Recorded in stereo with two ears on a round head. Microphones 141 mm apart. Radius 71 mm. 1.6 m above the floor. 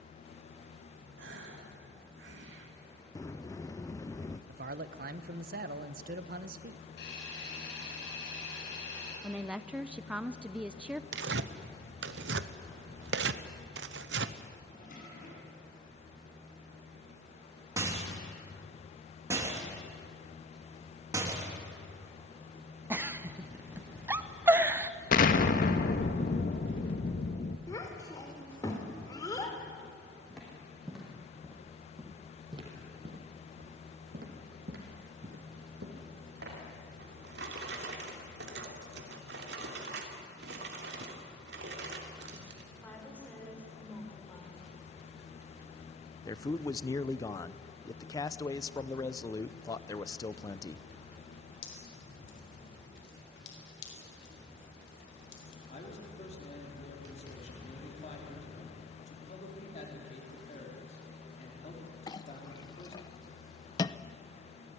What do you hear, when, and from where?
1.2 s a gasp: 80° right, 3 m
3.1 s a sliding door: 20° left (ahead or behind), 0.7 m
4.5 s a man speaking: 65° right (ahead or behind), 1.2 m
7.0 s a hiss: 80° left, 8.5 m
9.2 s a woman speaking: 5° right (ahead or behind), 0.5 m
11.1 s tearing paper: 80° right, 0.9 m
14.7 s a drawer: 55° left (ahead or behind), 9 m
17.8 s a rattle: 20° right (ahead or behind), 3 m
22.9 s a giggle: 15° right (ahead or behind), 0.8 m
25.1 s an explosion: 55° left (ahead or behind), 1.4 m
27.7 s a child speaking: 20° left (ahead or behind), 3.5 m
30.3 s footsteps: 5° left (ahead or behind), 5.5 m; by 36.9 s 70° right (ahead or behind), 7 m
37.0 s a drawer: 80° right, 3 m
42.7 s a woman speaking: 10° left (ahead or behind), 5.5 m
46.2 s a man speaking: 25° left (ahead or behind), 0.7 m
51.6 s dripping: 75° left (ahead or behind), 4.5 m
55.7 s a man speaking: 40° left (ahead or behind), 4.5 m
62.1 s a clink: 25° left (ahead or behind), 0.6 m